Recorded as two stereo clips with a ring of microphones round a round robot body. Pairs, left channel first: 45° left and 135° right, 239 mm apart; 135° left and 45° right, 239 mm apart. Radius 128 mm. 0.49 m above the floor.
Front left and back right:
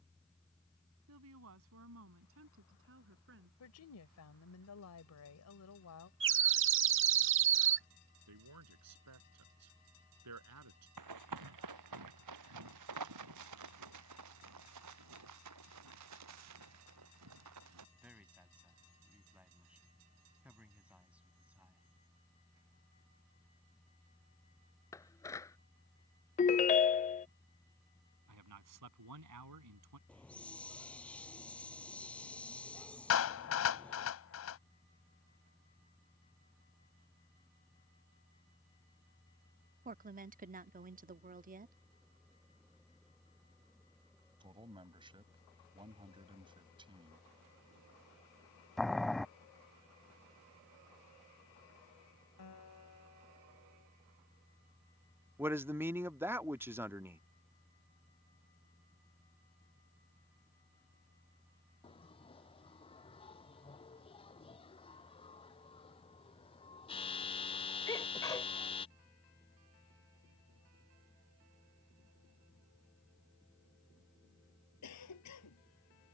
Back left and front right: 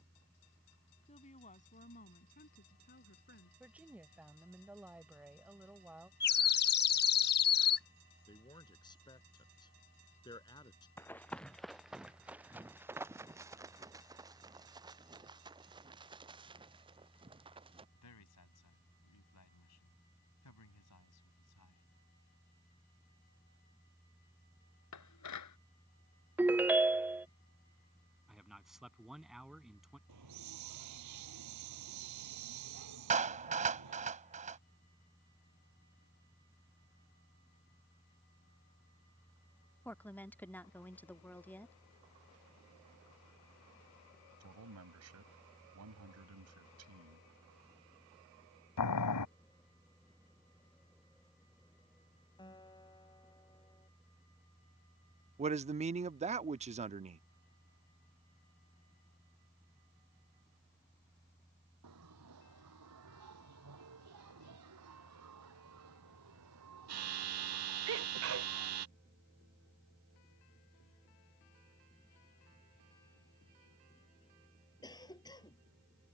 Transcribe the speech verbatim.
Sylvia was for a moment tempted to tell her friends Virginia found them in the library a little while. They weren't expectant. Their attitude. Very sad, sir, replied Michel, covering his eyes with his hand. I have not slept one hour in twenty. Poor Clement could not go into the world yet. Total membership, one hundred fifteen. What is the meaning of that which is underneath?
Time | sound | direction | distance
1.1 | a woman speaking | 160° right | ?
3.6 | a woman speaking | 40° left | ?
6.2 | a bird | 175° right | ?
8.3 | a man speaking | 150° right | ?
11.0 | running footsteps | 145° right | ?
17.9 | a man speaking | 140° left | ?
24.9 | dishes clattering | 125° left | ?
26.4 | a ringtone | 30° left | ?
28.3 | a man speaking | 135° right | ?
30.1 | a hiss | 40° right | ?
33.1 | a clap | 15° left | ?
39.9 | a woman speaking | 150° right | ?
44.4 | a man speaking | 65° right | ?
48.8 | boiling | 135° left | ?
52.4 | a guitar | 60° left | ?
55.4 | a man speaking | 65° right | ?
61.8 | a bell | 25° right | ?
67.9 | a sneeze | 30° right | ?
74.8 | a cough | 60° left | ?